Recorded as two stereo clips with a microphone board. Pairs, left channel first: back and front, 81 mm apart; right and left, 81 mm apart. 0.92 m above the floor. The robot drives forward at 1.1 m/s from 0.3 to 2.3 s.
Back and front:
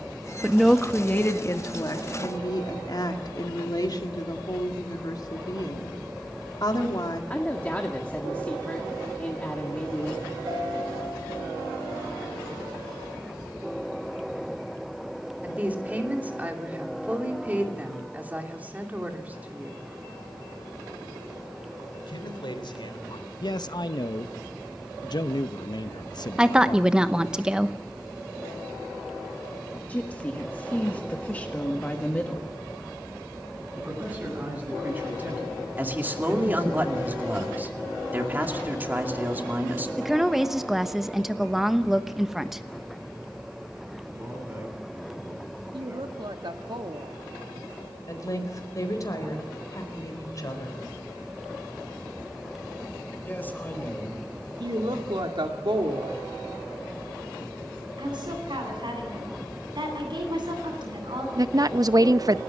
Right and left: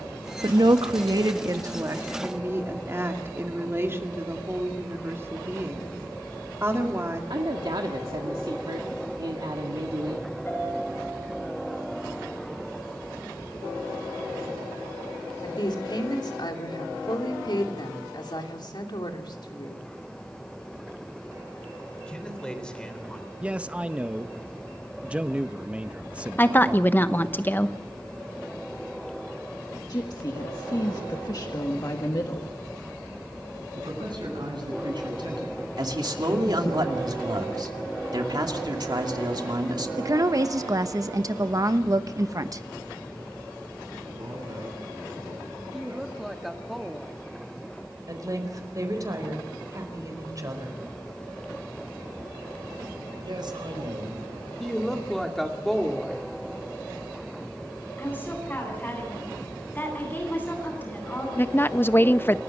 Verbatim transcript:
But no created intellect can be an act in relation to the whole universal being. Otherwise, I've no doubt of it, said Miss Seifert, and adding maybe. And these payments I would have fully paid them, as I have sent orders to you. Kenneth laid his hand on it. Yes, I know. Joe knew the remainder of the city. I thought you would not want to go. Gypsy had seized the fishbone by the middle. The professor eyes the creature attentively. As he slowly unbuttoned his gloves, there passed through Trisdale's mind a... The colonel raised his glasses and took a long look in front. You look like a fool. At length, they retired, happy in each other. Yes, I know. You look like a fool. I was so proud of having him that I gave myself up to him all... McNaughton was waiting for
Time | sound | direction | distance
0.4 | a woman speaking | 80° left | 1.3 m
7.3 | a man speaking | 110° left | 1.5 m
10.5 | a piano | 30° right | 4.5 m
15.4 | a woman speaking | 70° right | 3 m
21.9 | a man speaking | 170° right | 3 m
23.4 | a man speaking | 165° left | 0.7 m
26.4 | a woman speaking | 65° right | 0.9 m
29.9 | a woman speaking | 115° right | 1.7 m
33.8 | a man speaking | 70° left | 9 m
35.8 | a man speaking | 65° left | 2.5 m
40.0 | a woman speaking | 85° left | 1.0 m
44.1 | a man speaking | 65° left | 7 m
45.7 | a woman speaking | straight ahead | 1.3 m
48.1 | a woman speaking | 135° left | 4 m
53.2 | a man speaking | 110° left | 4 m
54.6 | a woman speaking | 5° right | 1.9 m
58.0 | a woman speaking | 25° right | 9 m
61.4 | a woman speaking | 30° right | 0.6 m